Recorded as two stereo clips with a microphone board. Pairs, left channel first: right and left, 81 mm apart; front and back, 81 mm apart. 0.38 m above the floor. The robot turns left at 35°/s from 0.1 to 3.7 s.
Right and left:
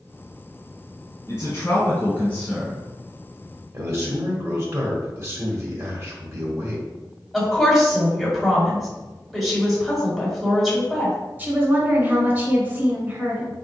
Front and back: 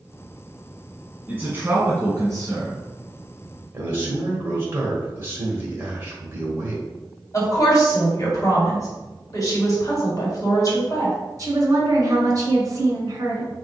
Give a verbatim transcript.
It's a tropical concern. And the sooner it grows dark, the sooner the ash will be away. Of course Sylvia promised, but she was puzzled by Flora's request. She was wondering how much he had seen and heard.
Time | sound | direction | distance
1.3 | a man speaking | 120° right | 1.6 m
3.7 | a man speaking | 125° left | 1.4 m
7.3 | a woman speaking | 5° right | 1.6 m
11.4 | a woman speaking | 150° left | 1.5 m